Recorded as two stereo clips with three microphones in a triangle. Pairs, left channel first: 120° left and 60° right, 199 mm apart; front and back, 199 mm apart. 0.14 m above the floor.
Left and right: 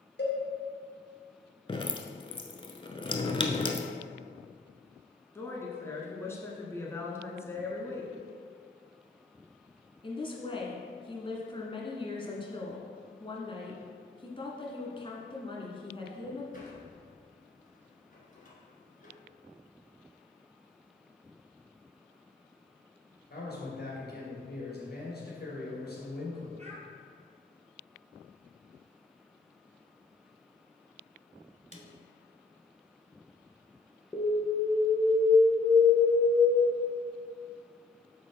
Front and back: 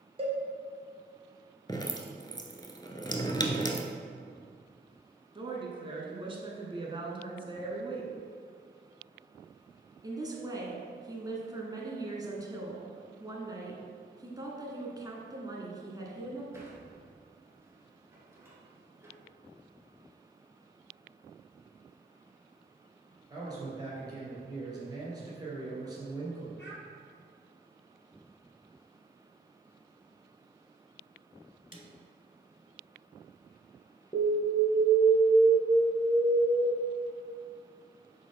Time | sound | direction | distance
0.2 | a cowbell | 125° left | 2.0 m
1.7 | dripping | 60° left | 0.6 m
5.3 | a woman speaking | straight behind | 1.1 m
10.0 | a woman speaking | 135° left | 1.1 m
16.5 | a sliding door | 110° left | 1.6 m
23.3 | a man speaking | 115° left | 2.5 m
26.6 | a child speaking | 5° right | 1.9 m
31.7 | a snare drum | 25° right | 0.7 m
34.1 | an alarm | 55° left | 1.6 m